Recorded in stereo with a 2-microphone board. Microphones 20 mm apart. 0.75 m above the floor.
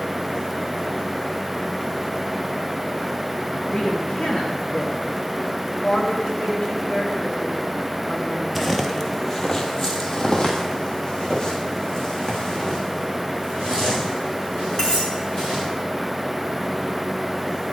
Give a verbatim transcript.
Reading cannot fit or with the leadership characteristics of the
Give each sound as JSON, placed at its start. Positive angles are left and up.
{"t": 3.7, "sound": "a man speaking", "side_deg": 45, "distance_m": 1.1}
{"t": 8.6, "sound": "footsteps", "side_deg": 5, "distance_m": 0.9}
{"t": 14.8, "sound": "cutlery clinking", "side_deg": 35, "distance_m": 4.5}